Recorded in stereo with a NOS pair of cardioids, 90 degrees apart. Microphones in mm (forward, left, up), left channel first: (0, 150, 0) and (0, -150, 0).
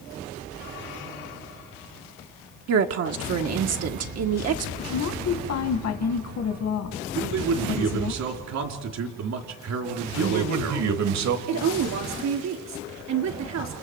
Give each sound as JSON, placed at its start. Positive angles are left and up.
{"t": 2.7, "sound": "a woman speaking", "azimuth_deg": -60, "distance_m": 1.5}
{"t": 4.8, "sound": "a woman speaking", "azimuth_deg": 60, "distance_m": 1.9}
{"t": 7.2, "sound": "a man speaking", "azimuth_deg": -65, "distance_m": 3.5}
{"t": 10.2, "sound": "a man speaking", "azimuth_deg": -65, "distance_m": 2.5}
{"t": 11.5, "sound": "a woman speaking", "azimuth_deg": -65, "distance_m": 3.5}